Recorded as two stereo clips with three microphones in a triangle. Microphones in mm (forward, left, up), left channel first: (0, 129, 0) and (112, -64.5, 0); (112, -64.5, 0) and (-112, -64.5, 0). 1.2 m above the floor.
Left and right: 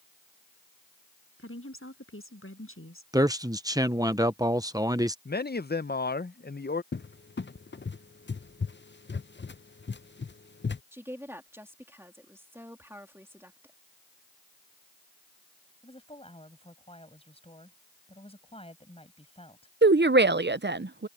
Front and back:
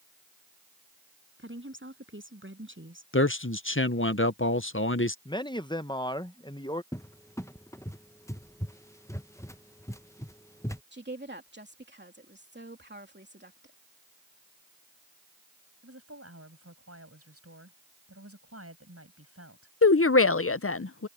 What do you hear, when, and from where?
1.4 s a woman speaking: 145° left
3.1 s a man speaking: 15° left
5.2 s a man speaking: 70° left
6.9 s a cupboard door: 75° left
10.9 s a woman speaking: 140° right
15.8 s a woman speaking: 175° right
19.8 s a woman speaking: 15° right